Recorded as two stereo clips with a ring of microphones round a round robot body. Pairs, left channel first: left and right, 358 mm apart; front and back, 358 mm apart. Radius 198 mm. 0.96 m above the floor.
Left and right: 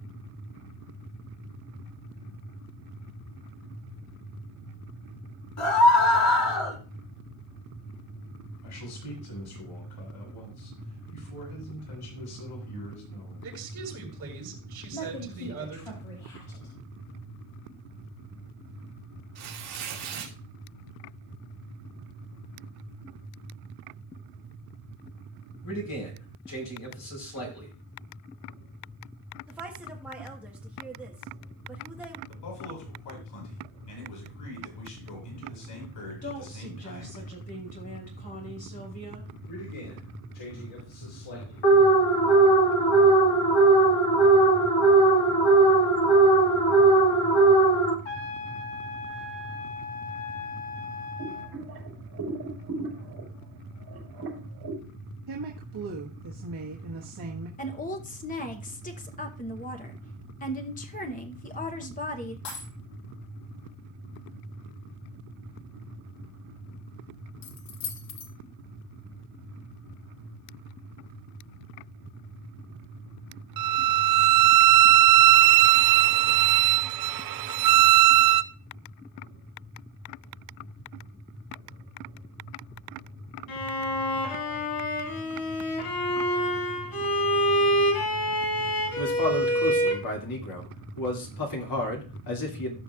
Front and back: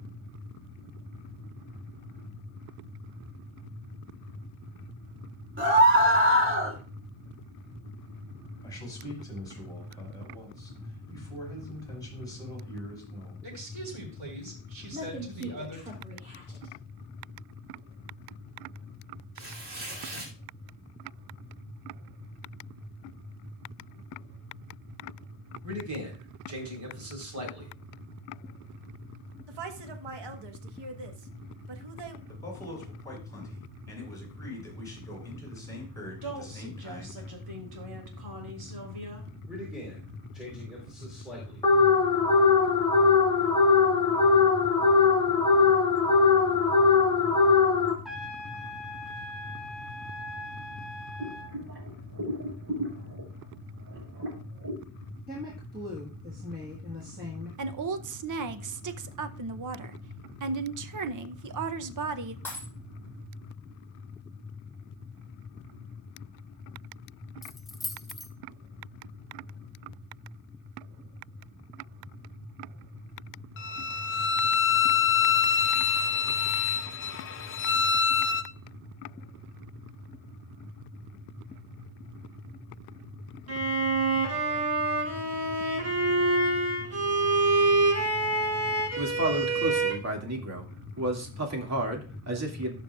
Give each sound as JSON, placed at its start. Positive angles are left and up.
{"t": 5.6, "sound": "a scream", "azimuth_deg": 120, "distance_m": 3.0}
{"t": 8.6, "sound": "a man speaking", "azimuth_deg": 80, "distance_m": 7.5}
{"t": 13.4, "sound": "a woman speaking", "azimuth_deg": -150, "distance_m": 6.0}
{"t": 14.9, "sound": "a woman speaking", "azimuth_deg": 110, "distance_m": 3.0}
{"t": 19.4, "sound": "tearing paper", "azimuth_deg": -120, "distance_m": 3.0}
{"t": 25.6, "sound": "a man speaking", "azimuth_deg": 140, "distance_m": 4.5}
{"t": 29.5, "sound": "a woman speaking", "azimuth_deg": -175, "distance_m": 1.4}
{"t": 32.3, "sound": "a man speaking", "azimuth_deg": 80, "distance_m": 8.0}
{"t": 36.2, "sound": "a woman speaking", "azimuth_deg": 160, "distance_m": 4.0}
{"t": 39.5, "sound": "a man speaking", "azimuth_deg": 90, "distance_m": 4.0}
{"t": 41.6, "sound": "an alarm", "azimuth_deg": 75, "distance_m": 1.8}
{"t": 48.0, "sound": "a trumpet", "azimuth_deg": 90, "distance_m": 2.5}
{"t": 51.2, "sound": "boiling", "azimuth_deg": -130, "distance_m": 5.5}
{"t": 55.3, "sound": "a woman speaking", "azimuth_deg": -115, "distance_m": 1.4}
{"t": 57.6, "sound": "a woman speaking", "azimuth_deg": 155, "distance_m": 0.8}
{"t": 62.5, "sound": "breaking glass", "azimuth_deg": 85, "distance_m": 8.5}
{"t": 67.4, "sound": "keys jangling", "azimuth_deg": 90, "distance_m": 1.2}
{"t": 73.6, "sound": "a violin", "azimuth_deg": -60, "distance_m": 0.6}
{"t": 83.5, "sound": "a violin", "azimuth_deg": 130, "distance_m": 2.0}
{"t": 89.0, "sound": "a man speaking", "azimuth_deg": 135, "distance_m": 2.5}